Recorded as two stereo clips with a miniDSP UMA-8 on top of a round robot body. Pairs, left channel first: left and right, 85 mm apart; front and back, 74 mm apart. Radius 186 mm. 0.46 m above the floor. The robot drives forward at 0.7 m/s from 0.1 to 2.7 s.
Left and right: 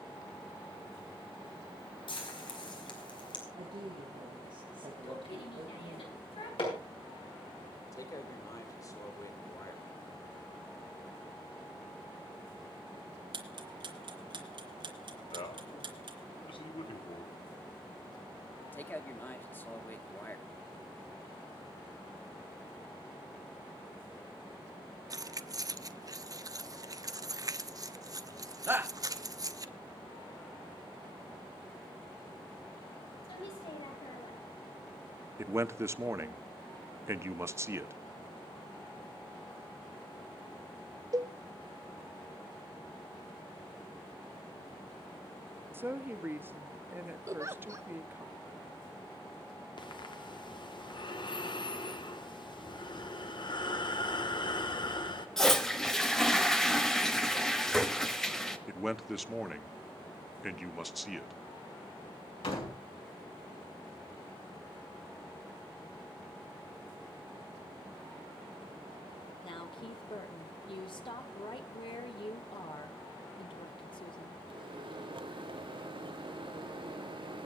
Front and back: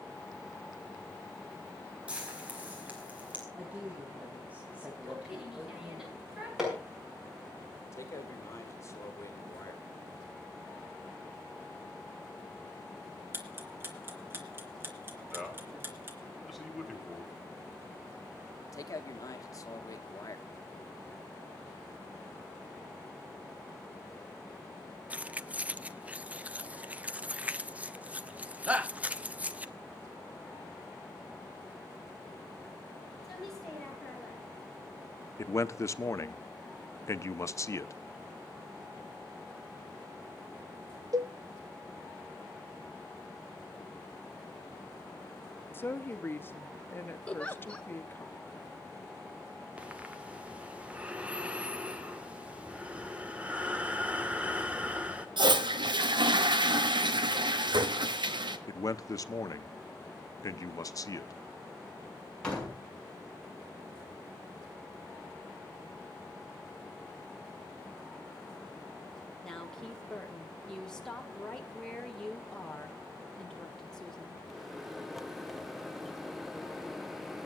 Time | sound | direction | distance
2.1 | frying | 105° left | 4.5 m
3.6 | a woman speaking | 110° right | 3 m
5.0 | a woman speaking | 100° left | 9 m
6.6 | hammering | 95° left | 7.5 m
7.9 | a man speaking | 45° left | 2.5 m
13.3 | ticking | 115° right | 2.5 m
15.3 | a man speaking | 95° left | 3.5 m
18.7 | a man speaking | 25° left | 1.8 m
25.1 | keys jangling | 115° right | 1.0 m
28.7 | a shout | 125° right | 1.3 m
33.2 | a woman speaking | 90° left | 9 m
35.4 | a man speaking | 40° right | 1.2 m
41.1 | a cowbell | 140° right | 1.2 m
45.7 | a woman speaking | 40° right | 1.5 m
47.3 | a giggle | 65° right | 1.5 m
49.8 | breathing | 110° left | 1.8 m
55.4 | a toilet flushing | 175° left | 1.4 m
58.7 | a man speaking | straight ahead | 1.1 m
62.4 | a door slam | 80° left | 6.5 m
69.4 | a woman speaking | 80° left | 2.0 m
74.5 | a microwave | 90° right | 1.2 m